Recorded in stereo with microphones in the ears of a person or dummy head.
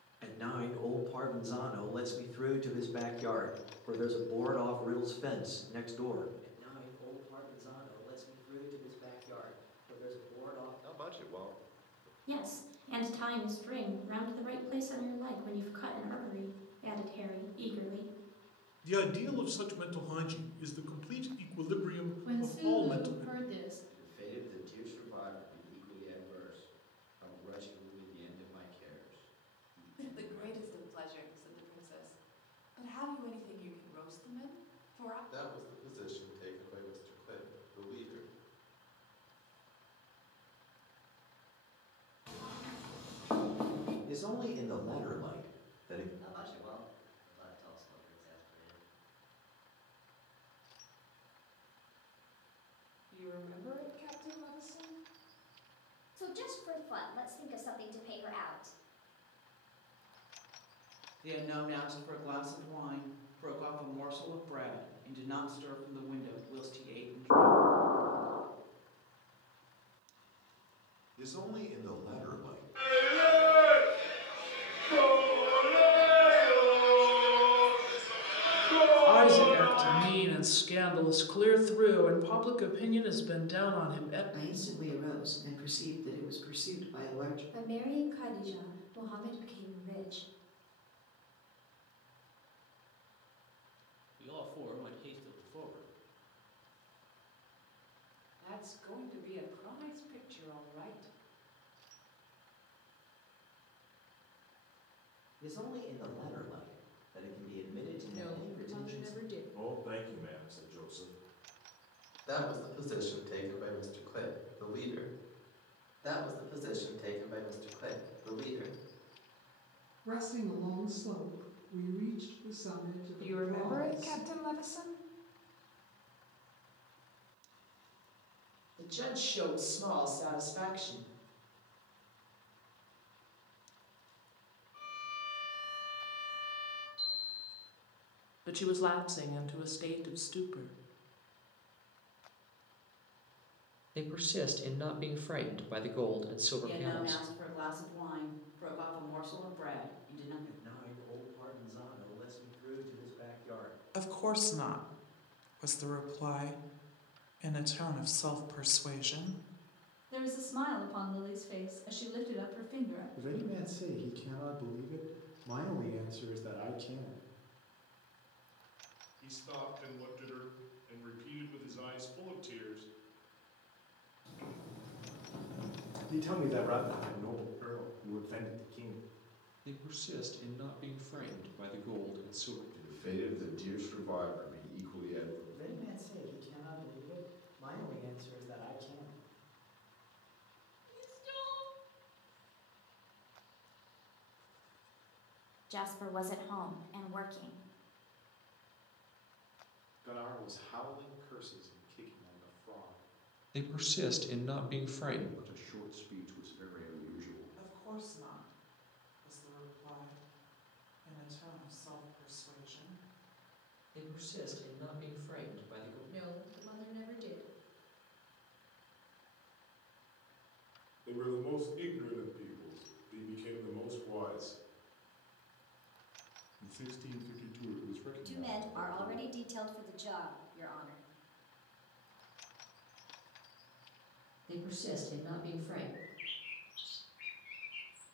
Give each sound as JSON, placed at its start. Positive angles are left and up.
{"t": 0.2, "sound": "a man speaking", "side_deg": 0, "distance_m": 1.1}
{"t": 6.4, "sound": "a man speaking", "side_deg": -35, "distance_m": 2.0}
{"t": 10.8, "sound": "a man speaking", "side_deg": -10, "distance_m": 0.6}
{"t": 12.3, "sound": "a woman speaking", "side_deg": -75, "distance_m": 1.4}
{"t": 18.8, "sound": "a man speaking", "side_deg": 65, "distance_m": 0.7}
{"t": 22.2, "sound": "a woman speaking", "side_deg": -40, "distance_m": 1.0}
{"t": 23.9, "sound": "a man speaking", "side_deg": -70, "distance_m": 1.3}
{"t": 30.0, "sound": "a woman speaking", "side_deg": 50, "distance_m": 0.9}
{"t": 35.3, "sound": "a man speaking", "side_deg": 30, "distance_m": 1.3}
{"t": 42.3, "sound": "knocking", "side_deg": 10, "distance_m": 0.9}
{"t": 44.1, "sound": "a man speaking", "side_deg": -15, "distance_m": 1.5}
{"t": 46.2, "sound": "a man speaking", "side_deg": -35, "distance_m": 2.0}
{"t": 53.1, "sound": "a woman speaking", "side_deg": -25, "distance_m": 1.9}
{"t": 56.2, "sound": "a woman speaking", "side_deg": 55, "distance_m": 1.1}
{"t": 61.2, "sound": "a woman speaking", "side_deg": -40, "distance_m": 0.8}
{"t": 67.3, "sound": "an explosion", "side_deg": 60, "distance_m": 1.1}
{"t": 71.2, "sound": "a man speaking", "side_deg": -85, "distance_m": 1.0}
{"t": 72.8, "sound": "singing", "side_deg": -10, "distance_m": 2.5}
{"t": 79.1, "sound": "a woman speaking", "side_deg": 40, "distance_m": 0.7}
{"t": 84.3, "sound": "a man speaking", "side_deg": -20, "distance_m": 1.7}
{"t": 87.5, "sound": "a woman speaking", "side_deg": -45, "distance_m": 1.8}
{"t": 94.2, "sound": "a man speaking", "side_deg": -35, "distance_m": 0.5}
{"t": 98.4, "sound": "a woman speaking", "side_deg": -50, "distance_m": 1.4}
{"t": 105.4, "sound": "a man speaking", "side_deg": -5, "distance_m": 1.4}
{"t": 108.1, "sound": "a woman speaking", "side_deg": 15, "distance_m": 0.6}
{"t": 109.5, "sound": "a man speaking", "side_deg": -5, "distance_m": 0.7}
{"t": 112.3, "sound": "a man speaking", "side_deg": 15, "distance_m": 1.5}
{"t": 116.0, "sound": "a man speaking", "side_deg": -15, "distance_m": 2.0}
{"t": 120.0, "sound": "a woman speaking", "side_deg": -55, "distance_m": 0.6}
{"t": 123.2, "sound": "a woman speaking", "side_deg": 15, "distance_m": 0.8}
{"t": 128.8, "sound": "a woman speaking", "side_deg": -65, "distance_m": 1.2}
{"t": 134.7, "sound": "a violin", "side_deg": 55, "distance_m": 0.8}
{"t": 137.0, "sound": "a chime", "side_deg": -25, "distance_m": 2.0}
{"t": 138.5, "sound": "a woman speaking", "side_deg": 60, "distance_m": 0.6}
{"t": 143.9, "sound": "a man speaking", "side_deg": -10, "distance_m": 0.6}
{"t": 146.6, "sound": "a woman speaking", "side_deg": 65, "distance_m": 1.0}
{"t": 150.4, "sound": "a man speaking", "side_deg": -55, "distance_m": 2.0}
{"t": 153.9, "sound": "a woman speaking", "side_deg": 50, "distance_m": 0.6}
{"t": 160.1, "sound": "a woman speaking", "side_deg": -20, "distance_m": 1.0}
{"t": 163.2, "sound": "a man speaking", "side_deg": -25, "distance_m": 0.5}
{"t": 169.2, "sound": "a man speaking", "side_deg": -70, "distance_m": 1.2}
{"t": 174.2, "sound": "boiling", "side_deg": 35, "distance_m": 1.4}
{"t": 176.1, "sound": "a man speaking", "side_deg": -30, "distance_m": 1.3}
{"t": 179.7, "sound": "a man speaking", "side_deg": -45, "distance_m": 0.5}
{"t": 182.7, "sound": "a man speaking", "side_deg": -60, "distance_m": 1.8}
{"t": 185.5, "sound": "a man speaking", "side_deg": -5, "distance_m": 1.3}
{"t": 190.9, "sound": "crying", "side_deg": 55, "distance_m": 0.7}
{"t": 195.7, "sound": "a woman speaking", "side_deg": 25, "distance_m": 0.6}
{"t": 200.0, "sound": "a man speaking", "side_deg": -20, "distance_m": 2.0}
{"t": 203.5, "sound": "a man speaking", "side_deg": -5, "distance_m": 0.7}
{"t": 205.4, "sound": "a man speaking", "side_deg": -85, "distance_m": 0.6}
{"t": 207.6, "sound": "a woman speaking", "side_deg": 0, "distance_m": 1.6}
{"t": 213.9, "sound": "a man speaking", "side_deg": -60, "distance_m": 1.8}
{"t": 216.1, "sound": "a woman speaking", "side_deg": -85, "distance_m": 1.1}
{"t": 221.1, "sound": "a man speaking", "side_deg": -10, "distance_m": 1.9}
{"t": 226.6, "sound": "a man speaking", "side_deg": 35, "distance_m": 0.8}
{"t": 228.2, "sound": "a woman speaking", "side_deg": -35, "distance_m": 0.6}
{"t": 234.5, "sound": "a man speaking", "side_deg": -60, "distance_m": 1.1}
{"t": 235.9, "sound": "a bird", "side_deg": 50, "distance_m": 0.7}